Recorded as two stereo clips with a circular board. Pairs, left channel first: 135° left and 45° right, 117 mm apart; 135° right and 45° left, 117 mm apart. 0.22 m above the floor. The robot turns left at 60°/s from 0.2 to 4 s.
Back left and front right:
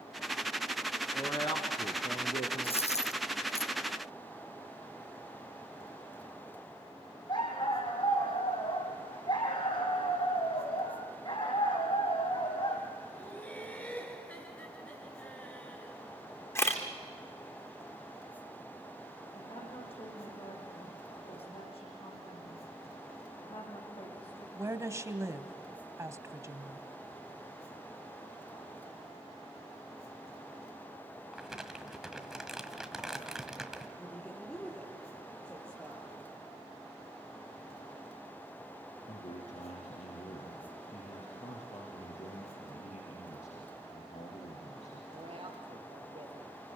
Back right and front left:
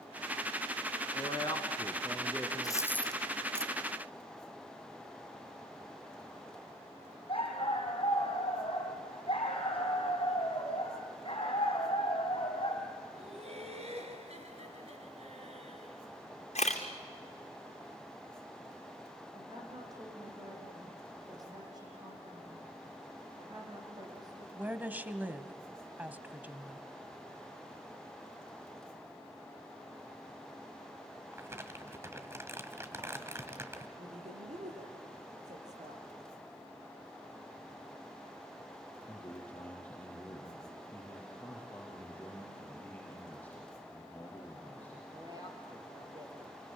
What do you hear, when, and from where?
1.1 s a woman speaking: 160° right, 2 m; by 2.8 s 100° left, 2 m
2.6 s a dropped coin: 165° left, 0.7 m; by 3.7 s 100° left, 0.7 m
7.3 s a dog barking: straight behind, 4.5 m
13.2 s laughter: 60° left, 3.5 m
16.6 s a camera shutter: 160° right, 3 m
19.3 s a woman speaking: 100° left, 9.5 m
24.5 s a woman speaking: 15° right, 1.1 m
31.3 s crumpling: 35° left, 1.6 m
34.0 s a woman speaking: 55° left, 5 m
39.1 s a man speaking: 150° left, 4.5 m
45.1 s a woman speaking: 10° right, 5 m